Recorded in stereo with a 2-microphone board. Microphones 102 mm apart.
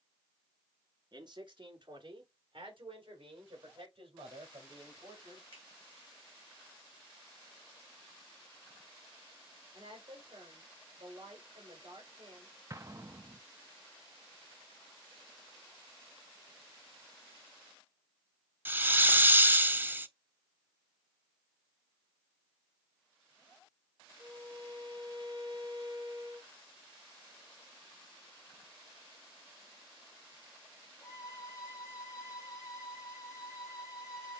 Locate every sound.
1.1 s a man speaking: 45° right (ahead or behind), 1.5 m; by 5.4 s 60° right (ahead or behind), 6 m
5.5 s a finger snap: 75° right (ahead or behind), 3.5 m
9.7 s a woman speaking: 55° right (ahead or behind), 4 m
12.7 s an explosion: 30° right (ahead or behind), 0.5 m
18.6 s a hiss: 20° right (ahead or behind), 0.7 m
24.2 s a violin: 50° right (ahead or behind), 4.5 m
31.0 s a violin: 35° left (ahead or behind), 1.7 m